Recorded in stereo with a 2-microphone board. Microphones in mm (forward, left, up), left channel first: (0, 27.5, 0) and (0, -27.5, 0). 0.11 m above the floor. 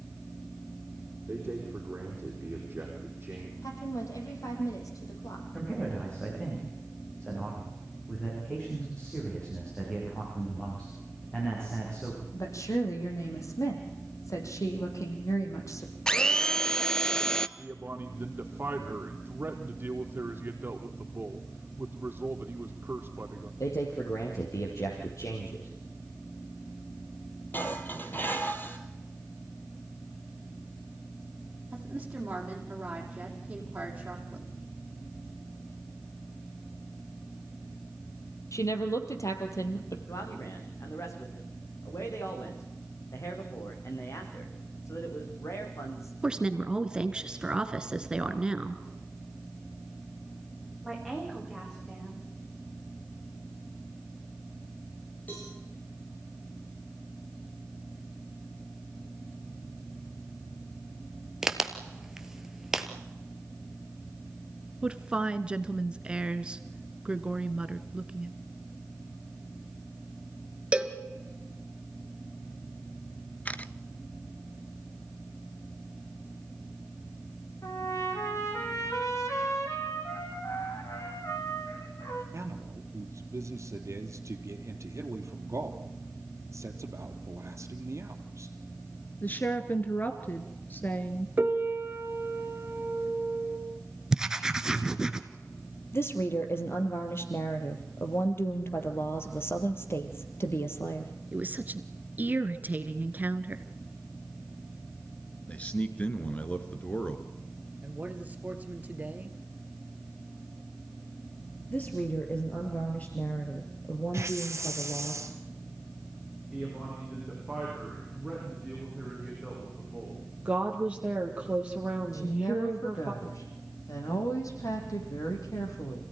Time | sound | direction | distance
1.3 | a man speaking | 30° right (ahead or behind) | 5 m
3.6 | a woman speaking | 75° left (ahead or behind) | 5.5 m
5.5 | a man speaking | 15° left (ahead or behind) | 7.5 m
12.3 | a woman speaking | 65° left (ahead or behind) | 4.5 m
16.1 | a blender | 10° left (ahead or behind) | 0.6 m
17.6 | a man speaking | 40° right (ahead or behind) | 3 m
23.6 | a man speaking | 65° left (ahead or behind) | 3.5 m
27.5 | dishes clattering | 35° left (ahead or behind) | 2.0 m
31.7 | a woman speaking | 25° right (ahead or behind) | 5.5 m
38.5 | a woman speaking | 65° left (ahead or behind) | 2.5 m
40.1 | a man speaking | 60° left (ahead or behind) | 5.5 m
46.2 | a woman speaking | 15° right (ahead or behind) | 1.7 m
50.8 | a woman speaking | 5° left (ahead or behind) | 9.5 m
55.3 | a cowbell | 30° left (ahead or behind) | 9 m
61.4 | a crack | 10° right (ahead or behind) | 1.5 m
64.8 | a woman speaking | 20° right (ahead or behind) | 1.1 m
70.7 | a cowbell | 20° right (ahead or behind) | 1.7 m
73.5 | a camera shutter | 25° left (ahead or behind) | 0.7 m
77.6 | a trumpet | 65° left (ahead or behind) | 4.5 m
82.3 | a man speaking | 60° right (ahead or behind) | 2.5 m
89.2 | a woman speaking | 30° left (ahead or behind) | 1.3 m
91.4 | a piano | 40° right (ahead or behind) | 2 m
94.1 | writing | 10° right (ahead or behind) | 1.2 m
95.9 | a woman speaking | 45° left (ahead or behind) | 3 m
101.3 | a woman speaking | 35° right (ahead or behind) | 1.3 m
105.5 | a man speaking | 25° left (ahead or behind) | 1.9 m
107.8 | a man speaking | 30° right (ahead or behind) | 2 m
111.7 | a woman speaking | 25° left (ahead or behind) | 2.5 m
114.1 | a hiss | 55° right (ahead or behind) | 2 m
116.5 | a man speaking | centre (ahead or behind) | 8 m
120.5 | a woman speaking | 20° right (ahead or behind) | 2.5 m
122.1 | a woman speaking | 75° left (ahead or behind) | 5.5 m